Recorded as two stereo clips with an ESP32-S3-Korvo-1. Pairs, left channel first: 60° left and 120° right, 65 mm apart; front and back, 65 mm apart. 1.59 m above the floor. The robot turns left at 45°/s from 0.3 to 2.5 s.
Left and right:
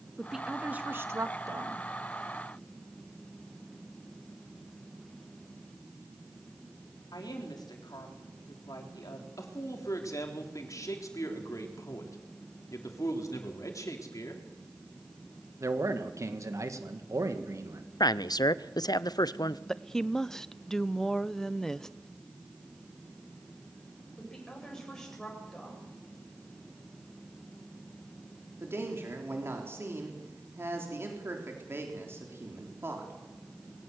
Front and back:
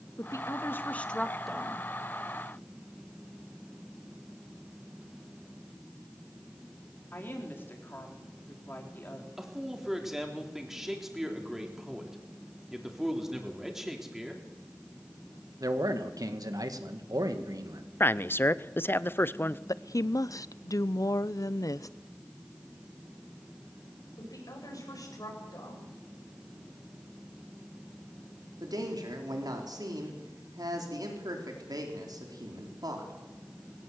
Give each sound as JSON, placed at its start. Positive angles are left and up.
{"t": 0.2, "sound": "a woman speaking", "azimuth_deg": -35, "distance_m": 1.5}
{"t": 7.1, "sound": "a woman speaking", "azimuth_deg": 55, "distance_m": 4.0}
{"t": 9.4, "sound": "a man speaking", "azimuth_deg": 95, "distance_m": 3.5}
{"t": 15.6, "sound": "a man speaking", "azimuth_deg": -160, "distance_m": 2.0}
{"t": 18.0, "sound": "a man speaking", "azimuth_deg": 55, "distance_m": 0.6}
{"t": 19.7, "sound": "a woman speaking", "azimuth_deg": -20, "distance_m": 0.6}
{"t": 24.2, "sound": "a woman speaking", "azimuth_deg": -20, "distance_m": 8.0}
{"t": 28.6, "sound": "a man speaking", "azimuth_deg": -170, "distance_m": 3.5}